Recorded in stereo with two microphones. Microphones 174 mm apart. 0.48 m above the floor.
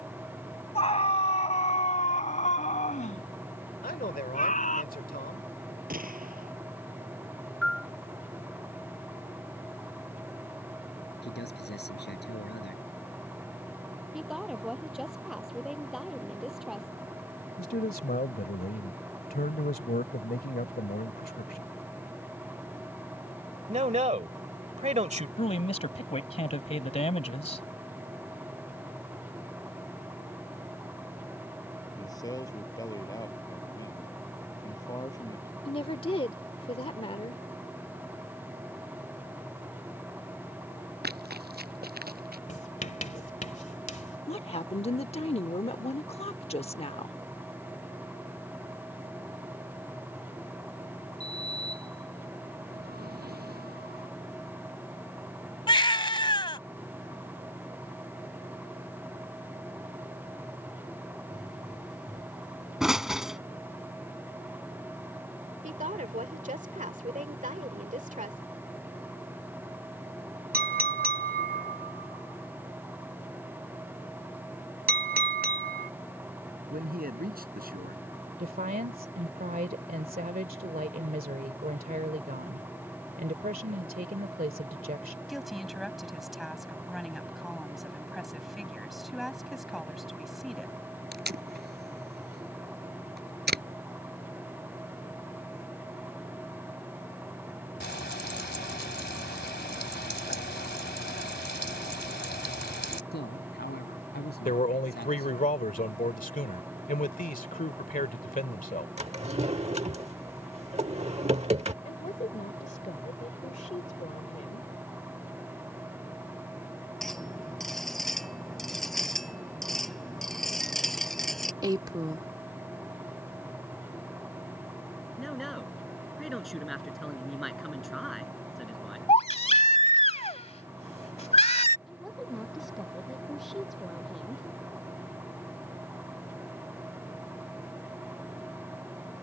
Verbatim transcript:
I know there aren't, answered Tom. He does possess some chateau or other. He thought of what had just passed with anxiety and distrust. The student smiled bitterly and turned to his work of making up the morning prescription. No, no. Pray don't shoot. Surely Mister Pickwick can't have paid the damages. The sales were bellied out and far from... You never did, for that matter. What happened in the dining room at one o'clock just now? He thought of what had just passed with anxiety and distrust. When he had reached the shore, defiance and pride and savage delight and misery were entirely gone, and depression had taken the place of dejection. Gilty interrupted his task of running up columns of impressive figures to ask his callers to be seated. Still, however, I was there were only satisfied. three revolvers on board the schooner, and with these the crew prepared to defend themselves. And was it not discovered that your sheets were on him? April. No, no. Pray don't shoot him after telling him he might come and try, said his wife. And was it not discovered that your sheets were on him?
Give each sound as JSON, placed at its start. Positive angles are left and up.
{"t": 0.8, "sound": "a scream", "side_deg": 35}
{"t": 3.8, "sound": "a man speaking", "side_deg": 55}
{"t": 5.9, "sound": "a gunshot", "side_deg": -55}
{"t": 7.6, "sound": "a piano", "side_deg": 5}
{"t": 11.2, "sound": "a man speaking", "side_deg": 75}
{"t": 14.1, "sound": "a woman speaking", "side_deg": -5}
{"t": 17.6, "sound": "a man speaking", "side_deg": 60}
{"t": 23.7, "sound": "a man speaking", "side_deg": -45}
{"t": 25.4, "sound": "a man speaking", "side_deg": 40}
{"t": 31.9, "sound": "a man speaking", "side_deg": 20}
{"t": 35.6, "sound": "a woman speaking", "side_deg": 30}
{"t": 41.0, "sound": "running footsteps", "side_deg": -70}
{"t": 42.5, "sound": "writing", "side_deg": 45}
{"t": 44.3, "sound": "a woman speaking", "side_deg": 35}
{"t": 51.2, "sound": "a sliding door", "side_deg": -65}
{"t": 55.7, "sound": "a baby crying", "side_deg": 30}
{"t": 61.3, "sound": "a pop", "side_deg": -5}
{"t": 65.6, "sound": "a woman speaking", "side_deg": -50}
{"t": 70.5, "sound": "a clink", "side_deg": -60}
{"t": 76.7, "sound": "a man speaking", "side_deg": -60}
{"t": 78.4, "sound": "a woman speaking", "side_deg": -55}
{"t": 85.3, "sound": "a woman speaking", "side_deg": 0}
{"t": 91.1, "sound": "tape being pulled", "side_deg": -75}
{"t": 97.8, "sound": "frying", "side_deg": 80}
{"t": 103.1, "sound": "a man speaking", "side_deg": 75}
{"t": 104.5, "sound": "a man speaking", "side_deg": 50}
{"t": 109.0, "sound": "a drawer", "side_deg": -40}
{"t": 111.8, "sound": "a woman speaking", "side_deg": 45}
{"t": 117.0, "sound": "a clink", "side_deg": 0}
{"t": 121.6, "sound": "a woman speaking", "side_deg": -25}
{"t": 125.2, "sound": "a man speaking", "side_deg": 0}
{"t": 129.1, "sound": "a baby crying", "side_deg": 40}
{"t": 131.9, "sound": "a woman speaking", "side_deg": 0}